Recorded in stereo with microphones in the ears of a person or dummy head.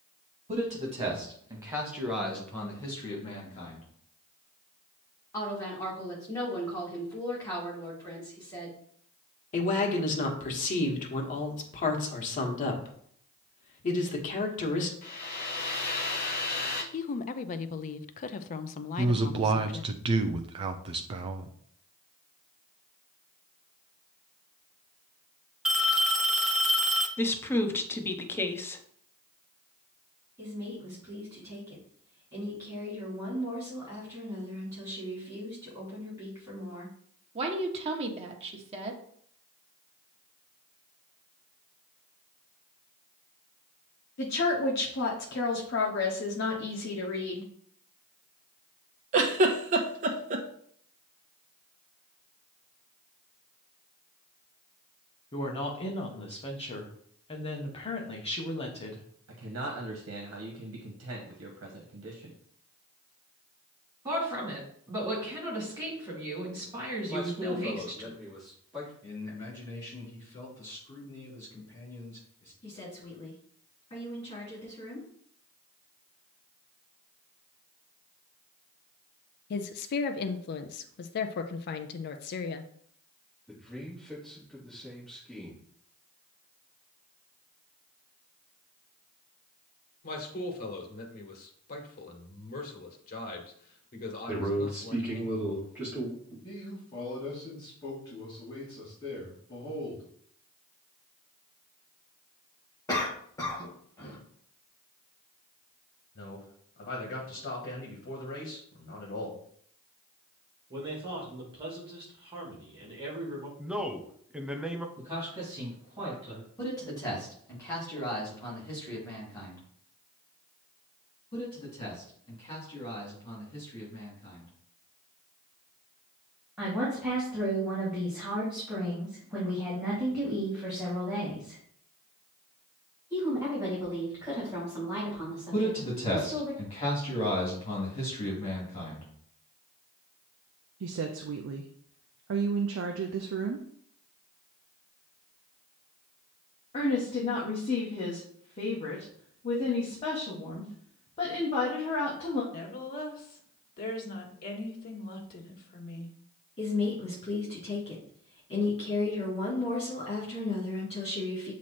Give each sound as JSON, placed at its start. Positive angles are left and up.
{"t": 0.5, "sound": "a man speaking", "side_deg": -40, "distance_m": 1.9}
{"t": 5.3, "sound": "a woman speaking", "side_deg": 15, "distance_m": 2.5}
{"t": 9.5, "sound": "a man speaking", "side_deg": 45, "distance_m": 1.4}
{"t": 15.0, "sound": "a hair dryer", "side_deg": 45, "distance_m": 0.7}
{"t": 16.9, "sound": "a woman speaking", "side_deg": 45, "distance_m": 0.5}
{"t": 19.0, "sound": "a man speaking", "side_deg": -30, "distance_m": 0.5}
{"t": 25.6, "sound": "a phone ringing", "side_deg": -5, "distance_m": 0.8}
{"t": 27.2, "sound": "a woman speaking", "side_deg": 15, "distance_m": 0.8}
{"t": 30.4, "sound": "a woman speaking", "side_deg": -15, "distance_m": 4.0}
{"t": 37.4, "sound": "a woman speaking", "side_deg": -35, "distance_m": 1.1}
{"t": 44.2, "sound": "a woman speaking", "side_deg": 55, "distance_m": 1.2}
{"t": 49.1, "sound": "a giggle", "side_deg": -40, "distance_m": 1.0}
{"t": 55.3, "sound": "a woman speaking", "side_deg": 30, "distance_m": 1.2}
{"t": 59.3, "sound": "a man speaking", "side_deg": -75, "distance_m": 1.3}
{"t": 64.0, "sound": "a woman speaking", "side_deg": -20, "distance_m": 3.5}
{"t": 67.1, "sound": "a man speaking", "side_deg": 0, "distance_m": 3.5}
{"t": 69.0, "sound": "a man speaking", "side_deg": 20, "distance_m": 3.5}
{"t": 72.6, "sound": "a woman speaking", "side_deg": 25, "distance_m": 3.0}
{"t": 79.5, "sound": "a woman speaking", "side_deg": 60, "distance_m": 0.6}
{"t": 83.5, "sound": "a man speaking", "side_deg": 0, "distance_m": 3.5}
{"t": 90.0, "sound": "a man speaking", "side_deg": 55, "distance_m": 1.5}
{"t": 94.3, "sound": "a man speaking", "side_deg": -10, "distance_m": 4.0}
{"t": 96.4, "sound": "a man speaking", "side_deg": 25, "distance_m": 1.8}
{"t": 102.9, "sound": "a cough", "side_deg": 15, "distance_m": 1.8}
{"t": 106.2, "sound": "a man speaking", "side_deg": 55, "distance_m": 1.6}
{"t": 110.7, "sound": "a man speaking", "side_deg": -25, "distance_m": 2.0}
{"t": 113.6, "sound": "a man speaking", "side_deg": -5, "distance_m": 0.7}
{"t": 115.0, "sound": "a man speaking", "side_deg": -20, "distance_m": 3.0}
{"t": 116.6, "sound": "a man speaking", "side_deg": 15, "distance_m": 2.5}
{"t": 121.3, "sound": "a man speaking", "side_deg": 25, "distance_m": 3.0}
{"t": 126.6, "sound": "a woman speaking", "side_deg": -10, "distance_m": 2.0}
{"t": 133.1, "sound": "a woman speaking", "side_deg": -15, "distance_m": 3.5}
{"t": 135.5, "sound": "a man speaking", "side_deg": 30, "distance_m": 2.5}
{"t": 140.8, "sound": "a woman speaking", "side_deg": -65, "distance_m": 0.6}
{"t": 146.7, "sound": "a woman speaking", "side_deg": 30, "distance_m": 1.4}
{"t": 152.5, "sound": "a woman speaking", "side_deg": 50, "distance_m": 1.5}
{"t": 156.6, "sound": "a woman speaking", "side_deg": 25, "distance_m": 3.0}